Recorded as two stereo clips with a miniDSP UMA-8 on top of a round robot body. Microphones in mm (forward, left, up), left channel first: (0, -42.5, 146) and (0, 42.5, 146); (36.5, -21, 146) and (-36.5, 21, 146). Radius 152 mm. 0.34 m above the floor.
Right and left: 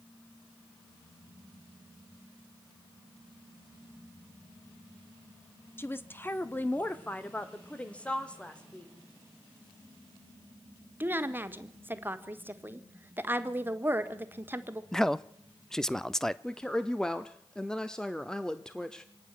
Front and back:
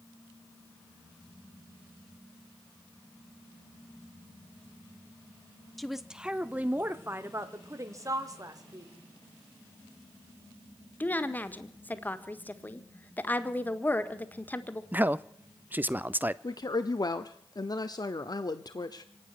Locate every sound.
5.8 s a woman speaking: 115° right, 1.3 m; by 8.9 s 170° right, 2.5 m
11.0 s a woman speaking: 30° left, 1.7 m
14.9 s a man speaking: 170° right, 0.8 m
16.4 s a woman speaking: 10° right, 1.1 m